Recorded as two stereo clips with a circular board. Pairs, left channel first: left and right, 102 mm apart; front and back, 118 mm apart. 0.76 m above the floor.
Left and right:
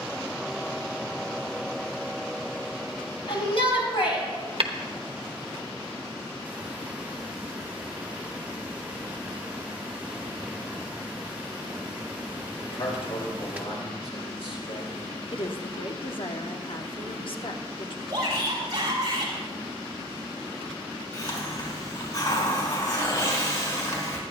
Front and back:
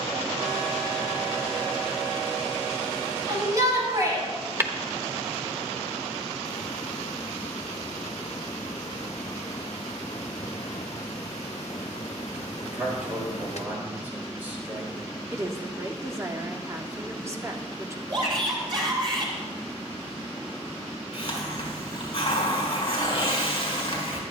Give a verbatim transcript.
It is the great desire I have for your respect, which What are you doing?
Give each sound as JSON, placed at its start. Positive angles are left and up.
{"t": 3.3, "sound": "a shout", "azimuth_deg": 120, "distance_m": 5.5}
{"t": 4.6, "sound": "tapping", "azimuth_deg": -110, "distance_m": 1.0}
{"t": 6.5, "sound": "a hiss", "azimuth_deg": -15, "distance_m": 1.0}
{"t": 12.7, "sound": "a man speaking", "azimuth_deg": 105, "distance_m": 4.0}
{"t": 15.3, "sound": "a woman speaking", "azimuth_deg": 115, "distance_m": 1.2}
{"t": 18.1, "sound": "a shout", "azimuth_deg": -135, "distance_m": 5.0}
{"t": 21.1, "sound": "a hiss", "azimuth_deg": 45, "distance_m": 3.5}